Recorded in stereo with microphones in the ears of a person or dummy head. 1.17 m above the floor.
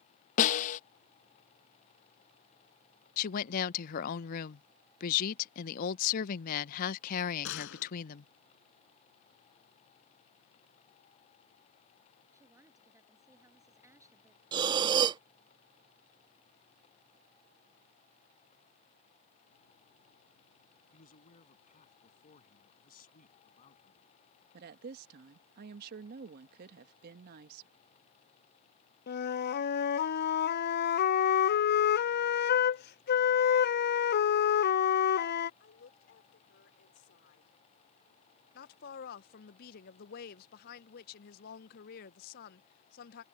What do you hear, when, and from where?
0.4 s a snare drum: 50° left (ahead or behind)
3.2 s a woman speaking: 55° left (ahead or behind)
7.5 s a gunshot: 70° left (ahead or behind)
12.3 s a woman speaking: 20° right (ahead or behind)
14.5 s breathing: 25° right (ahead or behind)
20.9 s a man speaking: 40° left (ahead or behind)
24.5 s a woman speaking: 50° right (ahead or behind)
29.1 s a flute: 50° left (ahead or behind)
35.6 s a woman speaking: 60° left (ahead or behind)
38.5 s a woman speaking: 55° left (ahead or behind)